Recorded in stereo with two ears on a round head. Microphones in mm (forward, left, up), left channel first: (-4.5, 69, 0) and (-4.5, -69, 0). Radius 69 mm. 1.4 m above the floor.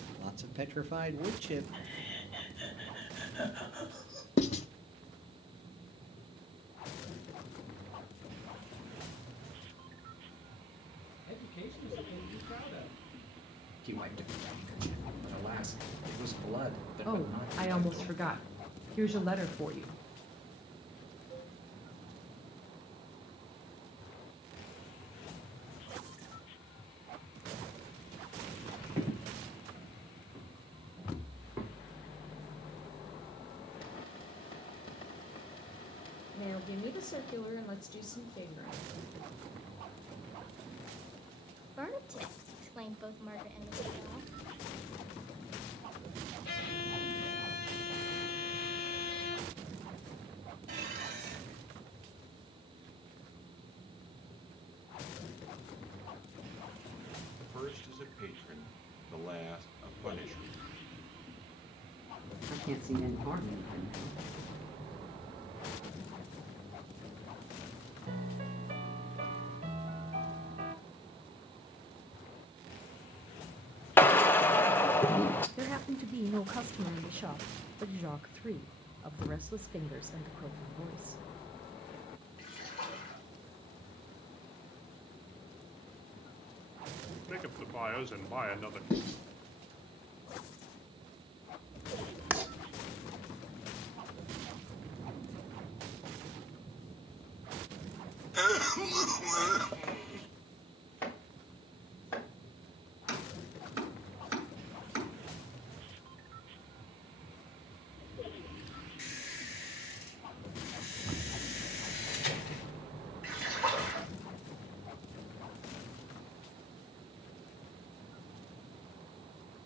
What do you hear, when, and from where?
0.2 s a man speaking: 40° right (ahead or behind), 0.7 m
1.7 s laughter: 5° left (ahead or behind), 3.5 m
4.4 s writing: 45° left (ahead or behind), 0.7 m
11.2 s a man speaking: 85° left, 1.9 m
13.8 s a man speaking: 30° right (ahead or behind), 1.8 m
17.1 s a woman speaking: centre (ahead or behind), 1.0 m
21.3 s a cowbell: 30° right (ahead or behind), 3 m
27.8 s footsteps: 30° right (ahead or behind), 7 m; by 31.7 s 20° right (ahead or behind), 5 m
33.8 s a pop: 35° left (ahead or behind), 3.5 m
36.3 s a woman speaking: 25° left (ahead or behind), 0.9 m
41.8 s a woman speaking: 5° right (ahead or behind), 1.1 m
46.5 s a violin: 70° left (ahead or behind), 1.8 m
50.7 s dishes clattering: 55° right (ahead or behind), 1.7 m
57.4 s a man speaking: 5° right (ahead or behind), 1.6 m
62.5 s a man speaking: 10° right (ahead or behind), 1.5 m
68.1 s a piano: 45° right (ahead or behind), 1.5 m
74.0 s a drill: 15° left (ahead or behind), 0.5 m
75.6 s a woman speaking: 10° right (ahead or behind), 0.6 m
82.4 s a splash: 35° left (ahead or behind), 3 m
87.3 s a man speaking: 5° left (ahead or behind), 0.8 m
88.9 s writing: 10° left (ahead or behind), 3.5 m
92.3 s writing: 10° right (ahead or behind), 1.0 m
98.3 s a cough: centre (ahead or behind), 1.1 m
99.9 s chopping: 15° left (ahead or behind), 3.5 m
103.1 s chopping: 20° right (ahead or behind), 7.5 m
109.0 s a squeak: 70° left (ahead or behind), 2.5 m
113.2 s a splash: 10° right (ahead or behind), 7.5 m